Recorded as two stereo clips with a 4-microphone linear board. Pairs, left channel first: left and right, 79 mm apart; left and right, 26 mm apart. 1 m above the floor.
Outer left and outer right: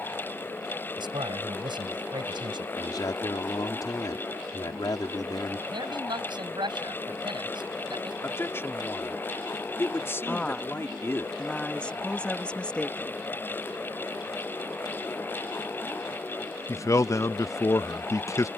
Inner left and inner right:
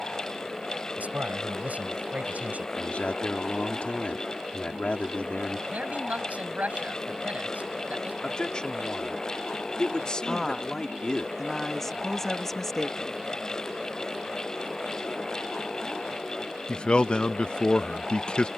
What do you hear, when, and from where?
1.0 s a man speaking: 80° right
2.8 s a man speaking: 55° left (ahead or behind)
5.7 s a man speaking: 75° right (ahead or behind)
8.2 s a man speaking: 35° left (ahead or behind)
10.3 s a woman speaking: 15° left (ahead or behind)
16.7 s a man speaking: 40° left (ahead or behind)